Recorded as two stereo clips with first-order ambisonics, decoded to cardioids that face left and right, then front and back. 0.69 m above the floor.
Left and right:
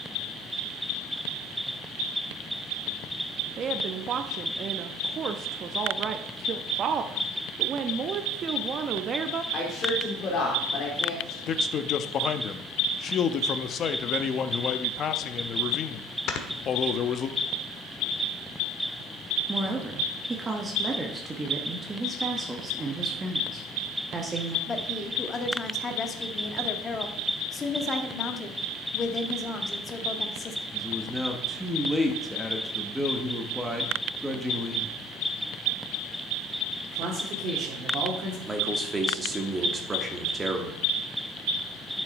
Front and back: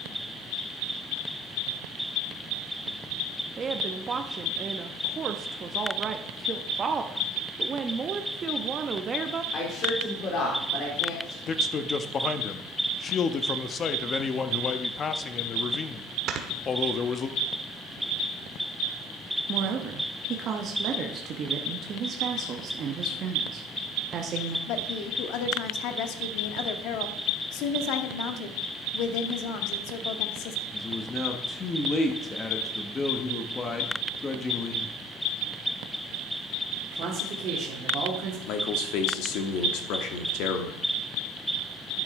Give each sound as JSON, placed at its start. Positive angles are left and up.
{"t": 3.6, "sound": "a woman speaking", "azimuth_deg": -125, "distance_m": 0.5}
{"t": 9.5, "sound": "a woman speaking", "azimuth_deg": 40, "distance_m": 2.0}
{"t": 11.5, "sound": "a man speaking", "azimuth_deg": 50, "distance_m": 0.6}
{"t": 16.3, "sound": "snoring", "azimuth_deg": 130, "distance_m": 1.1}
{"t": 19.5, "sound": "a woman speaking", "azimuth_deg": -155, "distance_m": 0.9}
{"t": 24.7, "sound": "a woman speaking", "azimuth_deg": 20, "distance_m": 1.0}
{"t": 30.7, "sound": "a man speaking", "azimuth_deg": 0, "distance_m": 0.8}
{"t": 36.9, "sound": "a man speaking", "azimuth_deg": -135, "distance_m": 1.9}
{"t": 38.5, "sound": "a man speaking", "azimuth_deg": -15, "distance_m": 1.3}